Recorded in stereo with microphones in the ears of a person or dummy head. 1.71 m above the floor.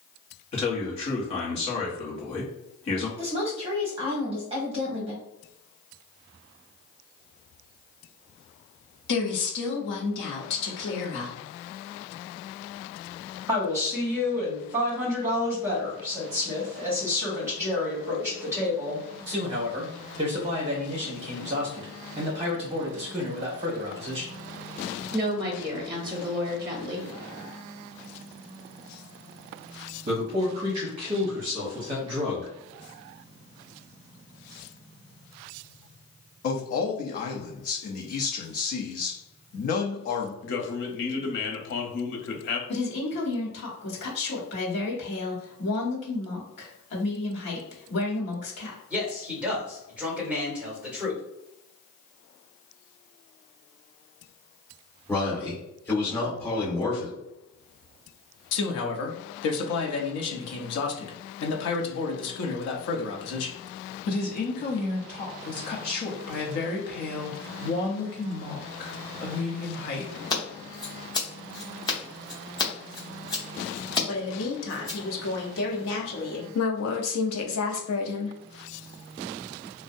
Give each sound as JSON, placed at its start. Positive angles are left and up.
{"t": 0.5, "sound": "a man speaking", "side_deg": 35, "distance_m": 0.9}
{"t": 3.2, "sound": "a woman speaking", "side_deg": -30, "distance_m": 1.1}
{"t": 9.1, "sound": "a woman speaking", "side_deg": 60, "distance_m": 0.8}
{"t": 13.5, "sound": "a woman speaking", "side_deg": -15, "distance_m": 1.3}
{"t": 19.3, "sound": "a man speaking", "side_deg": -30, "distance_m": 0.8}
{"t": 25.1, "sound": "a woman speaking", "side_deg": -20, "distance_m": 0.6}
{"t": 30.1, "sound": "a man speaking", "side_deg": -40, "distance_m": 0.8}
{"t": 36.4, "sound": "a man speaking", "side_deg": 40, "distance_m": 0.5}
{"t": 40.4, "sound": "a man speaking", "side_deg": 65, "distance_m": 0.8}
{"t": 42.7, "sound": "a woman speaking", "side_deg": 70, "distance_m": 1.0}
{"t": 48.9, "sound": "a man speaking", "side_deg": -10, "distance_m": 1.4}
{"t": 55.1, "sound": "a man speaking", "side_deg": 10, "distance_m": 1.6}
{"t": 58.5, "sound": "a man speaking", "side_deg": 70, "distance_m": 0.6}
{"t": 64.0, "sound": "a woman speaking", "side_deg": 50, "distance_m": 0.7}
{"t": 70.3, "sound": "scissors", "side_deg": 20, "distance_m": 0.8}
{"t": 74.1, "sound": "a woman speaking", "side_deg": 70, "distance_m": 0.8}
{"t": 76.5, "sound": "a woman speaking", "side_deg": 85, "distance_m": 0.5}